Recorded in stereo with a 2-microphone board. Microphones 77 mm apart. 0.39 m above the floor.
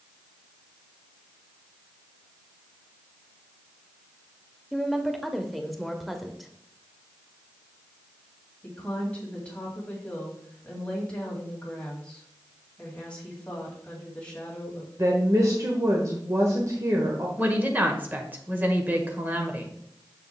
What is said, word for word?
He remembered other things more pleasant. He climbed to the top of a hill and lay down in the grass. And as he thought under the shadow of that Mister Woods wasn't here. What he did not expect was any big calamity.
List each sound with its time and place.
4.7 s a woman speaking: centre (ahead or behind), 1.0 m
8.6 s a woman speaking: 15° left (ahead or behind), 2.5 m
15.0 s a woman speaking: 45° right (ahead or behind), 1.2 m
17.4 s a woman speaking: 25° right (ahead or behind), 1.4 m